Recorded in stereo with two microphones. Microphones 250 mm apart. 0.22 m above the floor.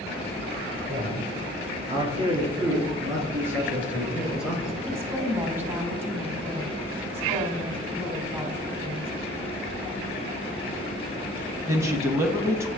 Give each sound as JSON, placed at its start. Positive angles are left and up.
{"t": 0.9, "sound": "a man speaking", "side_deg": -35, "distance_m": 2.0}
{"t": 4.8, "sound": "a woman speaking", "side_deg": -10, "distance_m": 1.5}
{"t": 11.7, "sound": "a woman speaking", "side_deg": -10, "distance_m": 1.3}